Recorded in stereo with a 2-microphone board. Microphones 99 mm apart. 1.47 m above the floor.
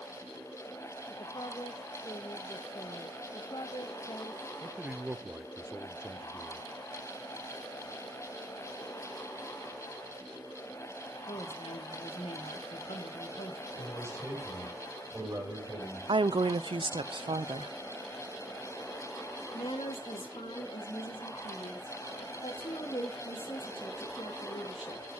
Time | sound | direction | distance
1.1 | a woman speaking | 50° left (ahead or behind) | 0.6 m
4.6 | a man speaking | 15° right (ahead or behind) | 0.5 m
11.3 | a woman speaking | 80° left | 1.7 m
13.8 | a man speaking | 30° right (ahead or behind) | 6.5 m
16.1 | a woman speaking | 60° right (ahead or behind) | 0.5 m
19.5 | a woman speaking | 70° left (ahead or behind) | 3 m